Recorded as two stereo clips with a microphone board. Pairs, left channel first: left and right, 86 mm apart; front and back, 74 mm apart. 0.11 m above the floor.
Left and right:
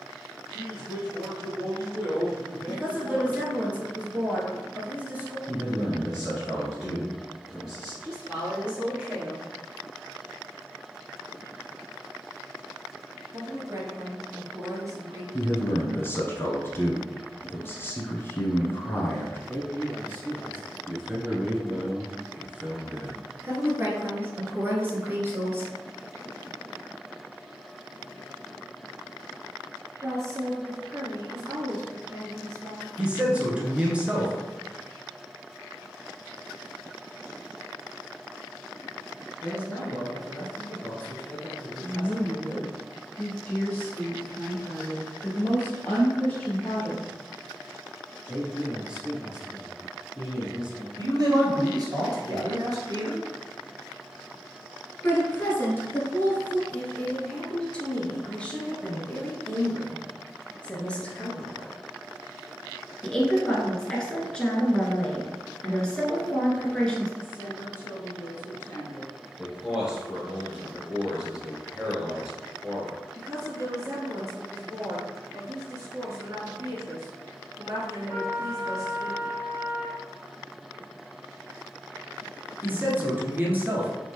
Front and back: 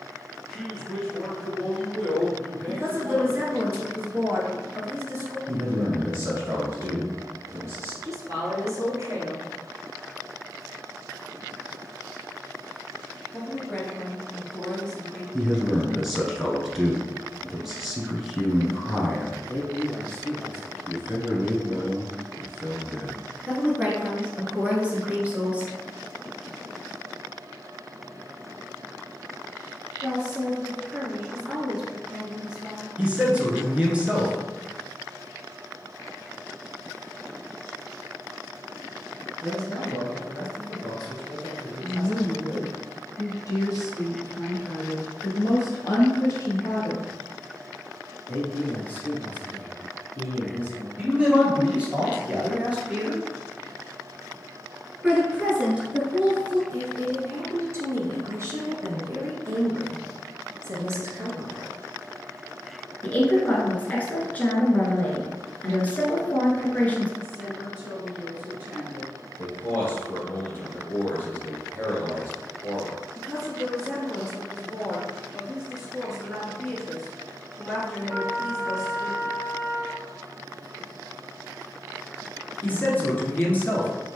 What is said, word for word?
Because of the resemblance of his board, of his description. He had learned that such fellows do. Just follow this old trail. He had learned as such fellows do. There was a secret human cry. The offender made known and fell dead. Covered with breadcrumbs and corals and cream souls. Well, so the hermit is always preparing himself. He said so to me himself. There's no more. His dear, sweet, kind-hearted, his most unchristian father. They do have sweetness. He is. You live on Greece altogether, asked Peter? For the present, the whole thing, if it had happened to me, I should have been very angry, said Missus Carpenter. The acre garden was excellent jam and marmalade, and there were several foreign preparations. The servants over here to attend. They paused for a moment at the oars as they paralyzed the horror. Because of the resemblance of his war, of his discourse around Beatrice, who after never pleased us to. He said so to me himself.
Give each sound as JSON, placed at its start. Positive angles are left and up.
{"t": 0.5, "sound": "a man speaking", "azimuth_deg": 95, "distance_m": 1.8}
{"t": 2.7, "sound": "a woman speaking", "azimuth_deg": -150, "distance_m": 1.5}
{"t": 5.5, "sound": "a man speaking", "azimuth_deg": -170, "distance_m": 1.6}
{"t": 8.0, "sound": "a woman speaking", "azimuth_deg": -160, "distance_m": 2.0}
{"t": 13.3, "sound": "a woman speaking", "azimuth_deg": -70, "distance_m": 1.6}
{"t": 15.3, "sound": "a man speaking", "azimuth_deg": 95, "distance_m": 1.2}
{"t": 19.5, "sound": "a man speaking", "azimuth_deg": 140, "distance_m": 2.0}
{"t": 20.9, "sound": "a man speaking", "azimuth_deg": -155, "distance_m": 1.2}
{"t": 23.4, "sound": "a woman speaking", "azimuth_deg": -125, "distance_m": 1.2}
{"t": 30.0, "sound": "a woman speaking", "azimuth_deg": -110, "distance_m": 1.6}
{"t": 33.0, "sound": "a man speaking", "azimuth_deg": -140, "distance_m": 1.1}
{"t": 39.4, "sound": "a man speaking", "azimuth_deg": 80, "distance_m": 1.6}
{"t": 41.8, "sound": "a woman speaking", "azimuth_deg": 25, "distance_m": 1.8}
{"t": 48.3, "sound": "a man speaking", "azimuth_deg": -20, "distance_m": 1.3}
{"t": 51.0, "sound": "a man speaking", "azimuth_deg": -110, "distance_m": 1.9}
{"t": 55.0, "sound": "a woman speaking", "azimuth_deg": 120, "distance_m": 1.2}
{"t": 56.7, "sound": "a woman speaking", "azimuth_deg": 160, "distance_m": 1.4}
{"t": 63.0, "sound": "a woman speaking", "azimuth_deg": 20, "distance_m": 1.1}
{"t": 67.2, "sound": "a woman speaking", "azimuth_deg": 125, "distance_m": 2.0}
{"t": 69.4, "sound": "a man speaking", "azimuth_deg": -10, "distance_m": 1.9}
{"t": 73.2, "sound": "a woman speaking", "azimuth_deg": -95, "distance_m": 1.8}
{"t": 78.1, "sound": "a trumpet", "azimuth_deg": -30, "distance_m": 1.2}
{"t": 82.6, "sound": "a man speaking", "azimuth_deg": -40, "distance_m": 1.3}